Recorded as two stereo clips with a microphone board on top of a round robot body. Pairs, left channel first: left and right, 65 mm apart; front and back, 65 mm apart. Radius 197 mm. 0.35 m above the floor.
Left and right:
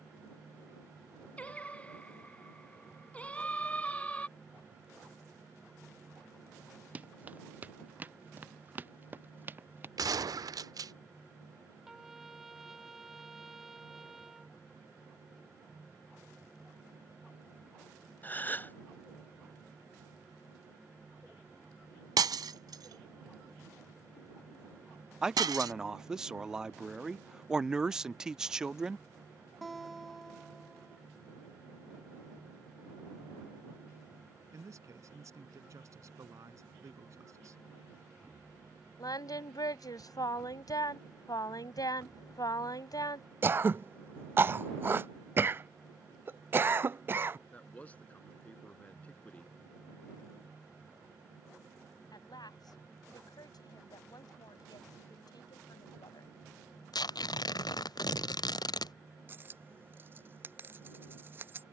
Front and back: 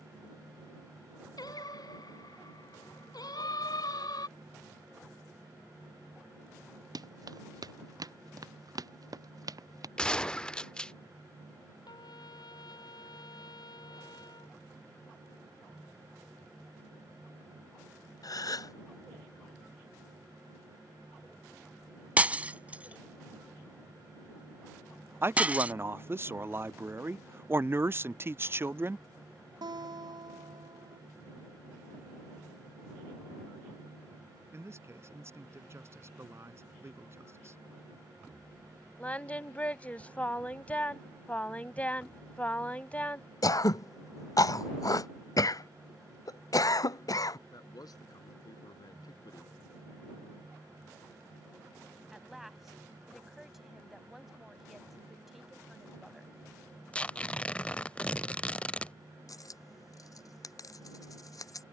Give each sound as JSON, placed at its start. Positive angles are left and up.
{"t": 1.4, "sound": "singing", "azimuth_deg": 20}
{"t": 7.0, "sound": "running footsteps", "azimuth_deg": -160}
{"t": 10.0, "sound": "a gunshot", "azimuth_deg": -75}
{"t": 11.8, "sound": "a trumpet", "azimuth_deg": -5}
{"t": 18.2, "sound": "a gasp", "azimuth_deg": 25}
{"t": 22.2, "sound": "breaking glass", "azimuth_deg": -110}
{"t": 25.2, "sound": "a man speaking", "azimuth_deg": -165}
{"t": 29.6, "sound": "a guitar", "azimuth_deg": 180}
{"t": 34.5, "sound": "a man speaking", "azimuth_deg": -130}
{"t": 39.0, "sound": "singing", "azimuth_deg": 70}
{"t": 43.4, "sound": "throat clearing", "azimuth_deg": -30}
{"t": 47.5, "sound": "a man speaking", "azimuth_deg": 20}
{"t": 52.1, "sound": "a woman speaking", "azimuth_deg": 95}
{"t": 56.9, "sound": "tearing paper", "azimuth_deg": 75}
{"t": 59.3, "sound": "a dropped coin", "azimuth_deg": -30}